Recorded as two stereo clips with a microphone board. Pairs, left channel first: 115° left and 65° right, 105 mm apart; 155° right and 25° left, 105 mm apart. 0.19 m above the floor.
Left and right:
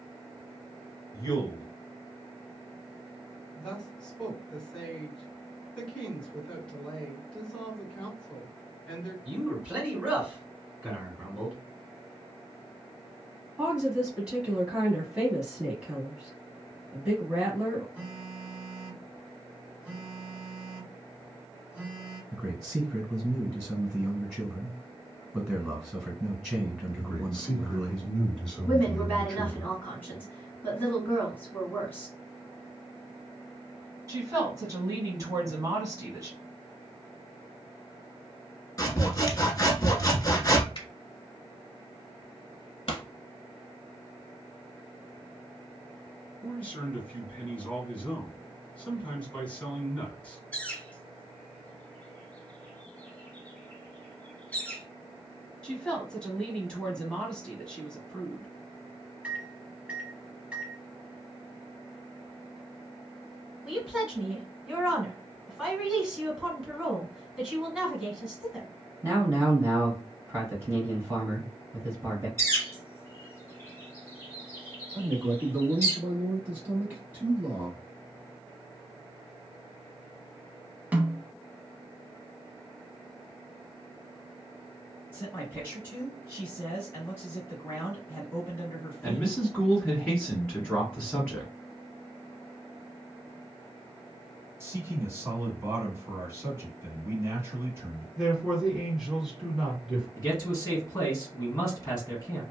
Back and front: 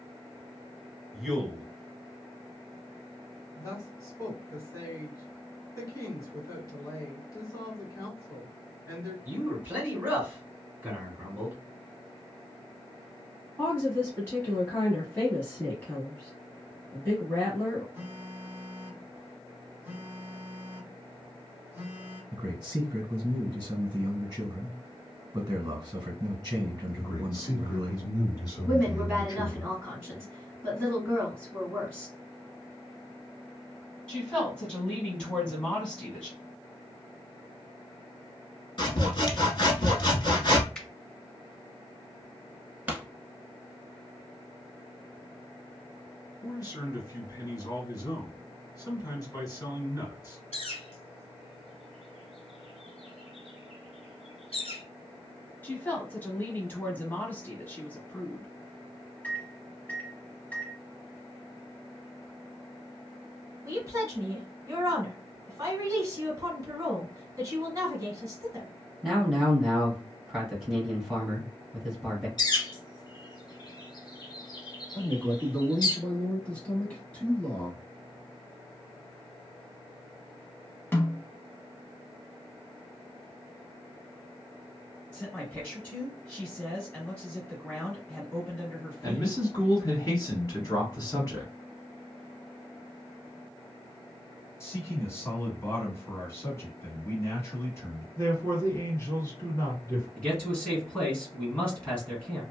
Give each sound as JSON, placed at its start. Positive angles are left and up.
{"t": 1.1, "sound": "a man speaking", "azimuth_deg": 110, "distance_m": 1.1}
{"t": 3.5, "sound": "a woman speaking", "azimuth_deg": -170, "distance_m": 1.5}
{"t": 9.2, "sound": "a man speaking", "azimuth_deg": -10, "distance_m": 1.5}
{"t": 13.6, "sound": "a woman speaking", "azimuth_deg": -130, "distance_m": 1.2}
{"t": 17.9, "sound": "a phone buzzing", "azimuth_deg": -10, "distance_m": 1.1}
{"t": 22.3, "sound": "a man speaking", "azimuth_deg": 0, "distance_m": 1.6}
{"t": 27.0, "sound": "a man speaking", "azimuth_deg": -165, "distance_m": 1.3}
{"t": 28.6, "sound": "a woman speaking", "azimuth_deg": 60, "distance_m": 1.6}
{"t": 34.1, "sound": "a woman speaking", "azimuth_deg": -85, "distance_m": 1.8}
{"t": 38.8, "sound": "sawing", "azimuth_deg": 165, "distance_m": 0.7}
{"t": 40.8, "sound": "a finger snap", "azimuth_deg": 120, "distance_m": 1.2}
{"t": 42.9, "sound": "a pop", "azimuth_deg": 95, "distance_m": 0.8}
{"t": 46.4, "sound": "a man speaking", "azimuth_deg": -175, "distance_m": 1.9}
{"t": 50.5, "sound": "a bird", "azimuth_deg": -170, "distance_m": 0.6}
{"t": 55.6, "sound": "a woman speaking", "azimuth_deg": 180, "distance_m": 1.0}
{"t": 59.2, "sound": "a microwave", "azimuth_deg": -120, "distance_m": 0.8}
{"t": 63.6, "sound": "a woman speaking", "azimuth_deg": 15, "distance_m": 1.5}
{"t": 69.0, "sound": "a man speaking", "azimuth_deg": -55, "distance_m": 1.6}
{"t": 72.4, "sound": "a bird", "azimuth_deg": 170, "distance_m": 1.0}
{"t": 75.0, "sound": "a man speaking", "azimuth_deg": -105, "distance_m": 1.0}
{"t": 80.9, "sound": "a snare drum", "azimuth_deg": -120, "distance_m": 0.6}
{"t": 85.1, "sound": "a man speaking", "azimuth_deg": 145, "distance_m": 1.1}
{"t": 89.0, "sound": "a man speaking", "azimuth_deg": 175, "distance_m": 1.8}
{"t": 94.6, "sound": "a man speaking", "azimuth_deg": -115, "distance_m": 1.4}
{"t": 98.2, "sound": "a man speaking", "azimuth_deg": -150, "distance_m": 1.5}
{"t": 100.2, "sound": "a man speaking", "azimuth_deg": 135, "distance_m": 1.9}